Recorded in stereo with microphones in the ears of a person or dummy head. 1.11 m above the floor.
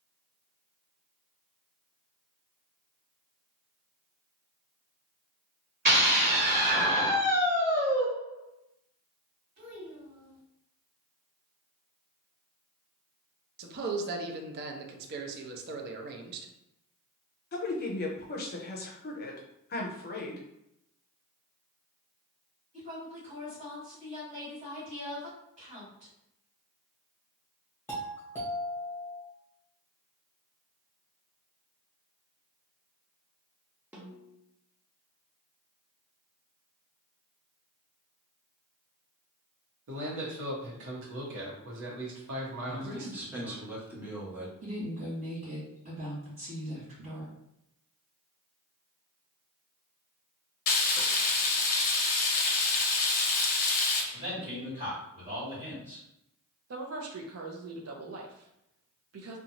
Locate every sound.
5.8 s a scream: 45° right (ahead or behind), 1.9 m
9.6 s a child speaking: 45° right (ahead or behind), 1.7 m
13.6 s a man speaking: 55° right (ahead or behind), 0.7 m
17.5 s a woman speaking: 50° left (ahead or behind), 0.6 m
22.7 s a woman speaking: 35° right (ahead or behind), 1.7 m
27.9 s a doorbell: 15° left (ahead or behind), 0.9 m
33.9 s a snare drum: 10° right (ahead or behind), 0.7 m
39.9 s a man speaking: 60° right (ahead or behind), 0.9 m
42.7 s a man speaking: 10° right (ahead or behind), 0.8 m
44.6 s a woman speaking: 40° right (ahead or behind), 1.9 m
50.7 s frying: 40° left (ahead or behind), 0.7 m
54.1 s a man speaking: 40° right (ahead or behind), 1.8 m
56.7 s a woman speaking: 70° right (ahead or behind), 0.6 m